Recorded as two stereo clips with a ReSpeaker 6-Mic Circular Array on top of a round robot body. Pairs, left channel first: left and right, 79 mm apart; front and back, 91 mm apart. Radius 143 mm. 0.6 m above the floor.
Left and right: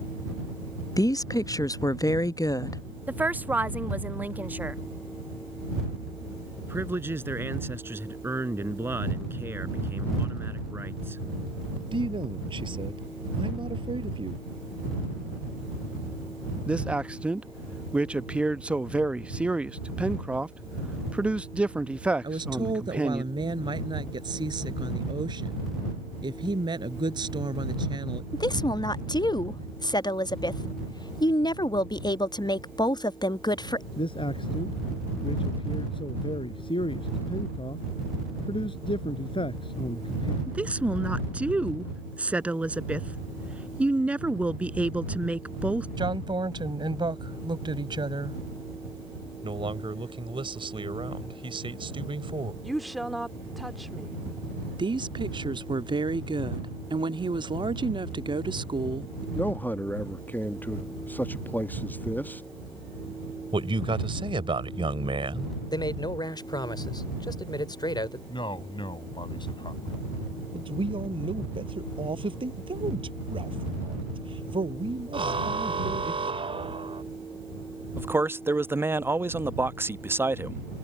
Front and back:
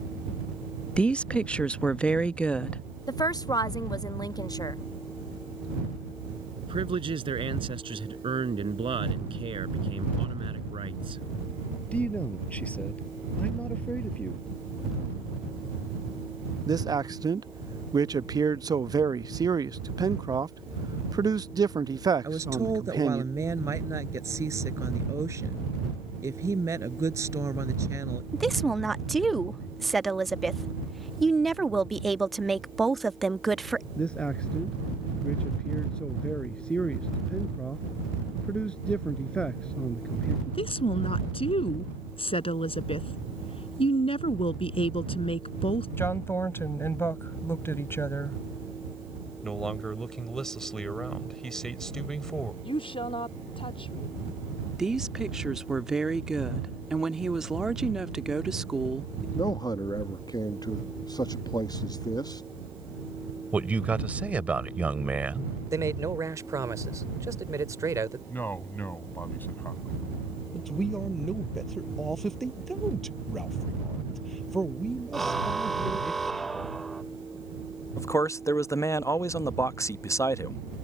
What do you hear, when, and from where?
1.0 s a woman speaking: 75° left
3.1 s a woman speaking: 25° right
6.6 s a man speaking: 155° right
11.9 s a man speaking: 75° right
16.7 s a man speaking: 160° right
22.2 s a woman speaking: 120° right
28.3 s a woman speaking: 90° left
34.0 s a man speaking: 80° left
40.5 s a woman speaking: 15° right
46.0 s a woman speaking: 65° right
49.4 s a man speaking: 85° right
52.6 s a woman speaking: straight ahead
54.8 s a woman speaking: 95° right
59.4 s a man speaking: 30° left
63.5 s a man speaking: 105° right
65.7 s a man speaking: 125° left
68.3 s a man speaking: 70° left
70.5 s a man speaking: 85° right
75.1 s a car horn: 85° right
78.0 s a man speaking: 40° right